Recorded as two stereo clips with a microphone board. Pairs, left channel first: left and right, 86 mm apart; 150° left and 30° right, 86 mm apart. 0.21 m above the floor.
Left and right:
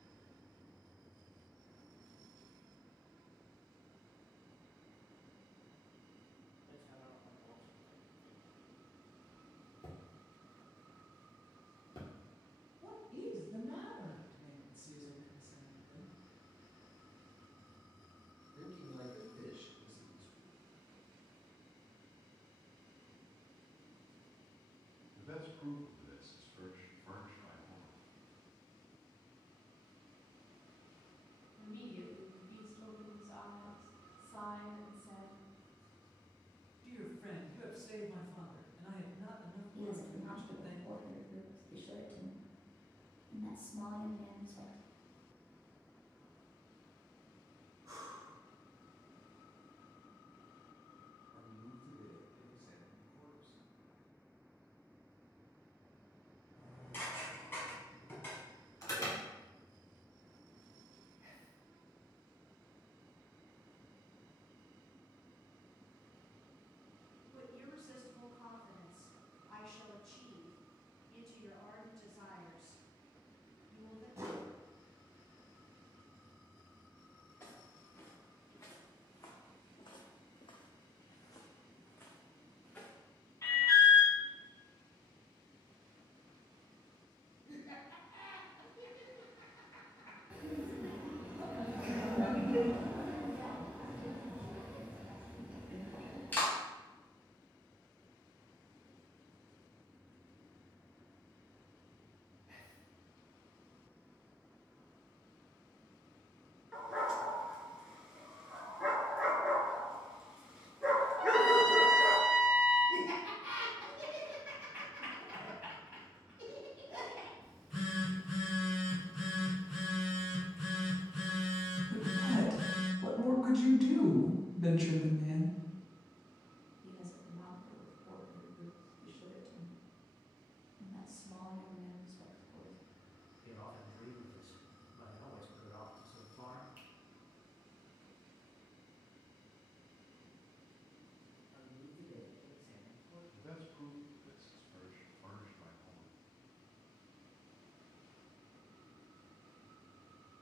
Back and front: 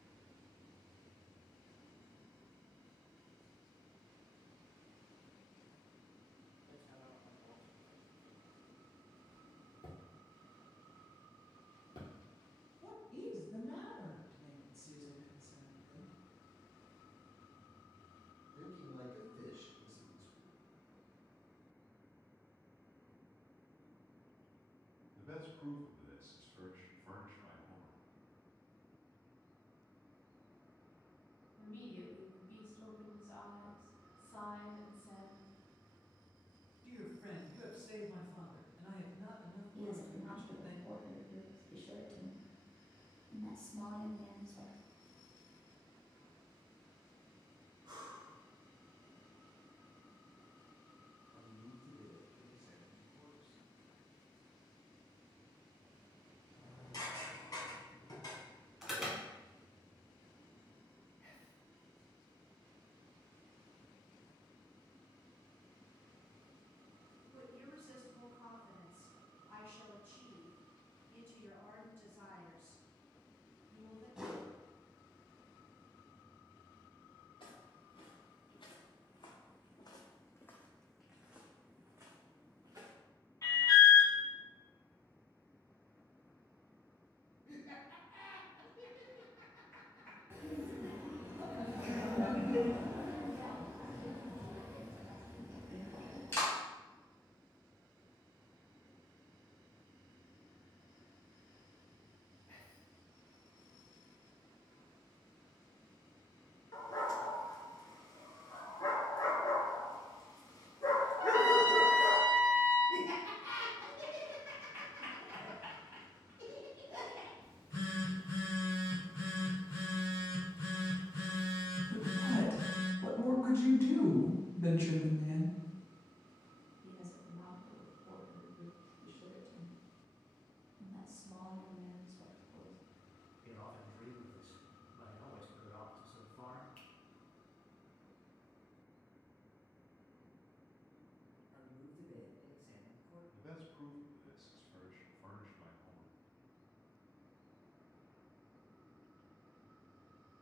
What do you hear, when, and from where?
6.7 s hammering: 120° left, 1.5 m
12.8 s a woman speaking: 140° right, 1.1 m
18.6 s a man speaking: 35° right, 1.6 m
25.1 s a man speaking: 65° right, 1.6 m
31.6 s a woman speaking: 110° left, 1.6 m
36.8 s a man speaking: straight ahead, 1.2 m
39.7 s a woman speaking: 90° left, 1.6 m
47.9 s breathing: 50° right, 1.0 m
51.3 s a man speaking: 40° left, 1.2 m
56.6 s dishes clattering: 145° left, 1.2 m
58.8 s an alarm: 55° left, 1.1 m
61.2 s whispering: 135° right, 1.6 m
67.3 s a woman speaking: 5° left, 1.2 m
74.2 s a whoosh: 105° right, 0.7 m
77.4 s footsteps: 150° left, 1.9 m; by 82.9 s 15° left, 1.5 m
83.4 s an alarm: 120° left, 1.3 m
87.5 s laughter: 90° left, 1.6 m
90.3 s laughter: 40° right, 1.0 m
96.3 s a clap: 135° left, 1.5 m
102.5 s whispering: 165° right, 1.3 m
106.7 s a dog barking: 175° right, 0.8 m
111.2 s a trumpet: 5° right, 1.1 m
112.9 s laughter: 50° right, 1.5 m
117.4 s a phone buzzing: straight behind, 2.0 m
121.9 s a woman speaking: 175° right, 1.2 m
126.8 s a woman speaking: 5° left, 1.3 m
133.4 s a man speaking: 75° left, 1.4 m
136.8 s a finger snap: 140° right, 1.0 m
141.5 s a man speaking: 25° left, 1.4 m
143.3 s a man speaking: 60° left, 1.2 m